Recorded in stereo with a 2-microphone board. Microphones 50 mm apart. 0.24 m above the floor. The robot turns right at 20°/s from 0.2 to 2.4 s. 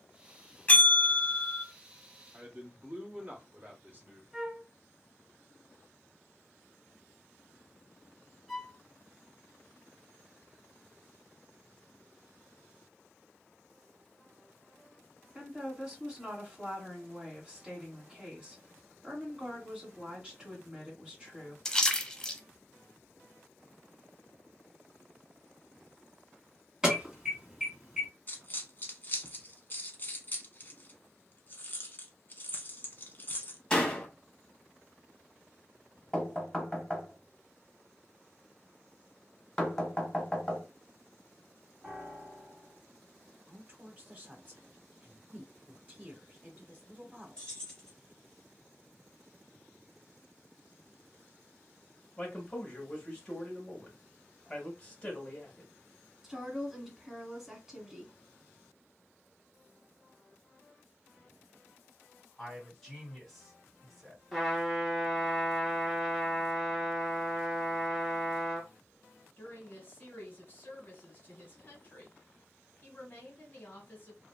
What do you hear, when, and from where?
0.7 s a bell: 30° left (ahead or behind), 0.7 m; by 1.6 s 20° left (ahead or behind), 0.7 m
2.3 s a man speaking: 35° right (ahead or behind), 1.2 m
4.3 s a flute: 15° right (ahead or behind), 0.6 m
8.5 s a violin: 5° right (ahead or behind), 0.8 m
15.3 s a woman speaking: 20° right (ahead or behind), 1.5 m
21.6 s a splash: 10° left (ahead or behind), 0.6 m
26.8 s an alarm: 10° right (ahead or behind), 2 m
28.3 s a dropped coin: 35° left (ahead or behind), 0.6 m
33.7 s a door slam: 15° left (ahead or behind), 0.9 m
36.1 s knocking: 15° left (ahead or behind), 0.6 m
41.8 s a piano: 20° right (ahead or behind), 1.1 m
43.5 s a woman speaking: 35° right (ahead or behind), 1.2 m
47.4 s keys jangling: 15° left (ahead or behind), 1.3 m
52.2 s a man speaking: 15° left (ahead or behind), 1.3 m
56.2 s a woman speaking: 10° right (ahead or behind), 1.2 m
62.4 s a man speaking: 5° left (ahead or behind), 2.0 m
64.3 s a trumpet: centre (ahead or behind), 1.4 m
69.4 s a woman speaking: 40° left (ahead or behind), 1.6 m